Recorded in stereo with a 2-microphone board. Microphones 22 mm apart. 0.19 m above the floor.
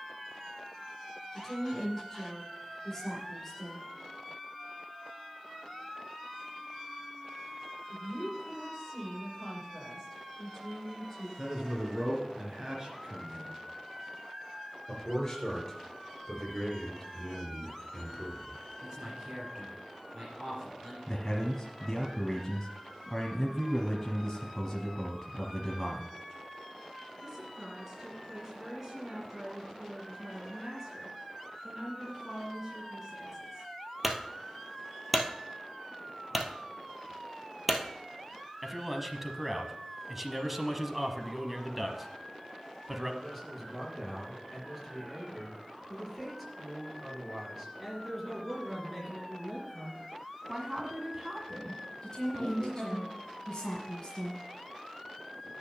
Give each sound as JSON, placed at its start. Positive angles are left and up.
{"t": 1.3, "sound": "a woman speaking", "side_deg": 10, "distance_m": 6.0}
{"t": 7.9, "sound": "a woman speaking", "side_deg": 10, "distance_m": 6.0}
{"t": 11.4, "sound": "a man speaking", "side_deg": -25, "distance_m": 3.0}
{"t": 14.9, "sound": "a man speaking", "side_deg": 25, "distance_m": 3.5}
{"t": 18.8, "sound": "a man speaking", "side_deg": -30, "distance_m": 4.5}
{"t": 21.1, "sound": "a man speaking", "side_deg": 15, "distance_m": 1.2}
{"t": 27.2, "sound": "a woman speaking", "side_deg": -15, "distance_m": 2.5}
{"t": 34.0, "sound": "a clunk", "side_deg": -5, "distance_m": 1.4}
{"t": 38.6, "sound": "a man speaking", "side_deg": -15, "distance_m": 1.0}
{"t": 43.2, "sound": "a man speaking", "side_deg": 0, "distance_m": 4.0}
{"t": 47.8, "sound": "a man speaking", "side_deg": 10, "distance_m": 3.0}
{"t": 50.5, "sound": "a woman speaking", "side_deg": -25, "distance_m": 1.5}
{"t": 52.0, "sound": "a woman speaking", "side_deg": 30, "distance_m": 1.7}